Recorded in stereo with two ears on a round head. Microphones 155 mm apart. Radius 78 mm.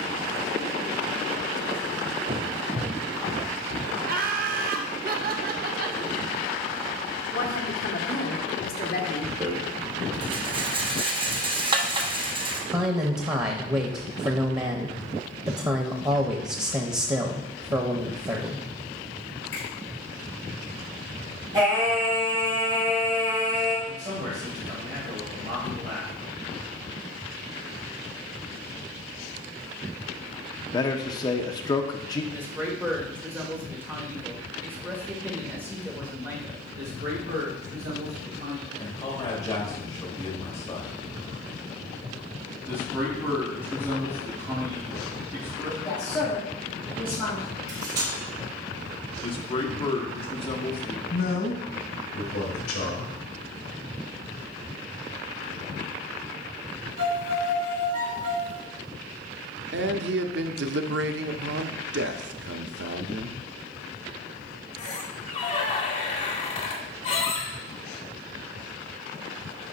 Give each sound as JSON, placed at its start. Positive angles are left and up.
{"t": 2.3, "sound": "footsteps", "side_deg": -40, "distance_m": 3.5}
{"t": 4.1, "sound": "laughter", "side_deg": -55, "distance_m": 0.6}
{"t": 7.3, "sound": "a woman speaking", "side_deg": 55, "distance_m": 1.5}
{"t": 9.4, "sound": "a rattle", "side_deg": -30, "distance_m": 0.8}
{"t": 12.7, "sound": "a man speaking", "side_deg": -25, "distance_m": 0.6}
{"t": 19.5, "sound": "a finger snap", "side_deg": 15, "distance_m": 4.0}
{"t": 21.5, "sound": "singing", "side_deg": -25, "distance_m": 3.5}
{"t": 23.9, "sound": "a man speaking", "side_deg": -50, "distance_m": 2.5}
{"t": 30.7, "sound": "a man speaking", "side_deg": 25, "distance_m": 0.7}
{"t": 32.3, "sound": "a man speaking", "side_deg": -10, "distance_m": 1.9}
{"t": 36.8, "sound": "a man speaking", "side_deg": -65, "distance_m": 2.5}
{"t": 38.8, "sound": "a man speaking", "side_deg": 20, "distance_m": 3.0}
{"t": 42.6, "sound": "a man speaking", "side_deg": -15, "distance_m": 4.0}
{"t": 45.8, "sound": "a woman speaking", "side_deg": 10, "distance_m": 3.5}
{"t": 47.7, "sound": "cutlery clinking", "side_deg": -65, "distance_m": 3.0}
{"t": 49.2, "sound": "a man speaking", "side_deg": 30, "distance_m": 1.4}
{"t": 51.1, "sound": "a man speaking", "side_deg": 55, "distance_m": 4.0}
{"t": 57.0, "sound": "a violin", "side_deg": -45, "distance_m": 3.5}
{"t": 59.7, "sound": "a man speaking", "side_deg": -70, "distance_m": 0.6}
{"t": 64.8, "sound": "a squeak", "side_deg": 40, "distance_m": 2.0}